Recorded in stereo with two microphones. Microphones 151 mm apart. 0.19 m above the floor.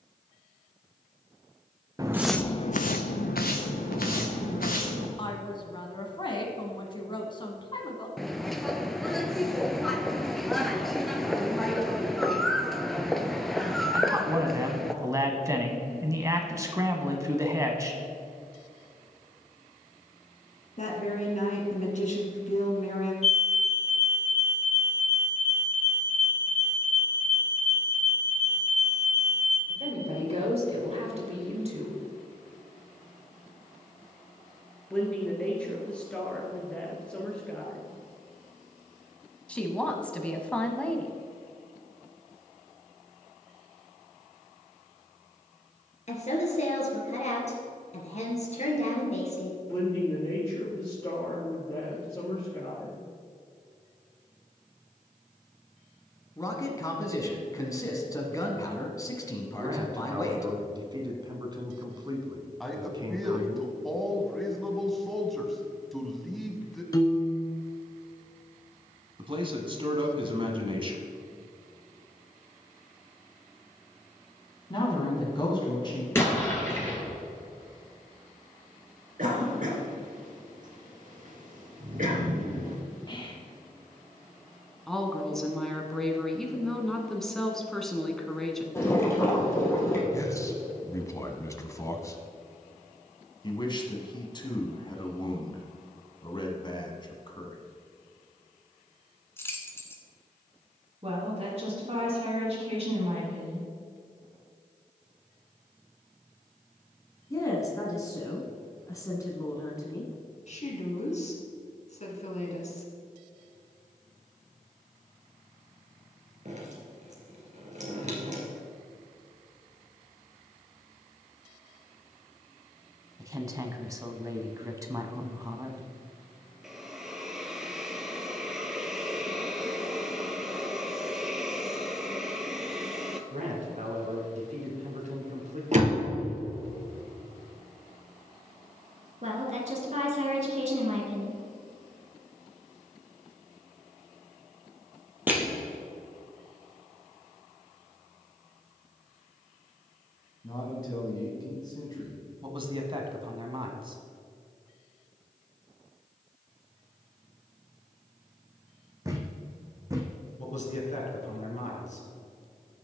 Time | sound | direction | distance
2.0 | footsteps | 25° right (ahead or behind) | 0.9 m
5.2 | a woman speaking | 35° left (ahead or behind) | 1.5 m
8.2 | a bird | centre (ahead or behind) | 0.6 m
13.9 | a man speaking | 20° right (ahead or behind) | 1.1 m
20.8 | a woman speaking | 55° left (ahead or behind) | 2.5 m
23.2 | a fire alarm | 45° right (ahead or behind) | 3 m
29.7 | a woman speaking | 45° right (ahead or behind) | 3 m
34.9 | a man speaking | 10° left (ahead or behind) | 2.5 m
39.5 | a woman speaking | 10° left (ahead or behind) | 1.0 m
46.1 | a woman speaking | 50° left (ahead or behind) | 2.5 m
49.7 | a man speaking | 20° left (ahead or behind) | 4 m
56.4 | a man speaking | 25° left (ahead or behind) | 1.7 m
59.6 | a man speaking | 30° right (ahead or behind) | 1.4 m
62.6 | a man speaking | centre (ahead or behind) | 1.4 m
66.9 | a piano | 25° left (ahead or behind) | 1.0 m
69.2 | a man speaking | 35° right (ahead or behind) | 1.3 m
74.7 | a woman speaking | 30° left (ahead or behind) | 1.9 m
76.2 | an explosion | 15° left (ahead or behind) | 3 m
79.2 | a cough | 60° right (ahead or behind) | 3 m
83.1 | whispering | 30° left (ahead or behind) | 1.7 m
84.9 | a woman speaking | centre (ahead or behind) | 1.4 m
88.8 | boiling | 15° left (ahead or behind) | 2.5 m
90.1 | a man speaking | 20° left (ahead or behind) | 1.1 m
93.4 | a man speaking | 30° left (ahead or behind) | 1.4 m
99.4 | keys jangling | 15° left (ahead or behind) | 1.1 m
101.0 | a woman speaking | 40° right (ahead or behind) | 2 m
107.3 | a woman speaking | 20° left (ahead or behind) | 1.5 m
110.5 | a woman speaking | 50° left (ahead or behind) | 2.5 m
116.5 | dripping | 50° right (ahead or behind) | 2.5 m
123.2 | a woman speaking | 20° right (ahead or behind) | 1.0 m
126.6 | a hiss | 5° right (ahead or behind) | 0.9 m
133.3 | a man speaking | 50° right (ahead or behind) | 2.5 m
135.7 | a door slam | 50° right (ahead or behind) | 3 m
139.2 | a woman speaking | 50° right (ahead or behind) | 2.5 m
145.3 | crushing | 10° right (ahead or behind) | 2.5 m
150.4 | a man speaking | 30° left (ahead or behind) | 1.5 m
152.4 | a man speaking | 35° right (ahead or behind) | 1.2 m
159.1 | a thud | 20° right (ahead or behind) | 1.3 m
160.4 | a man speaking | 55° left (ahead or behind) | 2.5 m